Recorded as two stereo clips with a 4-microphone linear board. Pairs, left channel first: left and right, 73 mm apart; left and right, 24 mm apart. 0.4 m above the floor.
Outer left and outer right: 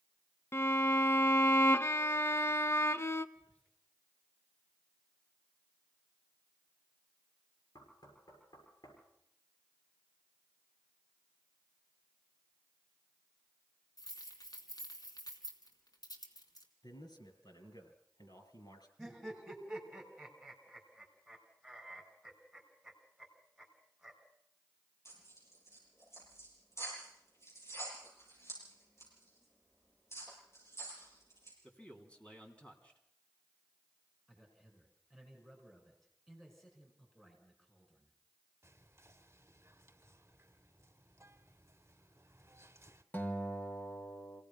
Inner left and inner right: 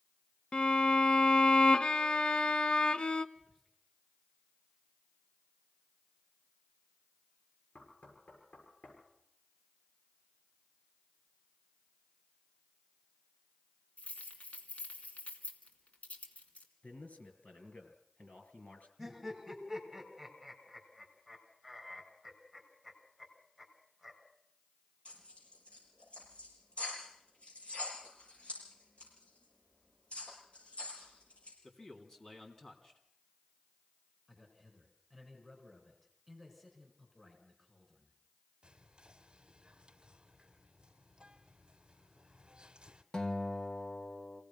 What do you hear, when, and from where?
0.5 s a violin: 35° left (ahead or behind), 0.6 m
3.4 s whispering: 15° left (ahead or behind), 5 m
7.8 s knocking: 65° left (ahead or behind), 7 m
14.0 s keys jangling: 60° left (ahead or behind), 3 m
16.8 s a man speaking: 70° left (ahead or behind), 3.5 m
19.0 s laughter: centre (ahead or behind), 4.5 m
25.1 s tearing paper: 40° left (ahead or behind), 9.5 m
31.6 s a man speaking: 15° left (ahead or behind), 3.5 m
34.3 s a man speaking: 5° left (ahead or behind), 5.5 m
38.6 s whispering: 40° right (ahead or behind), 1.1 m
43.1 s a guitar: 30° left (ahead or behind), 1.8 m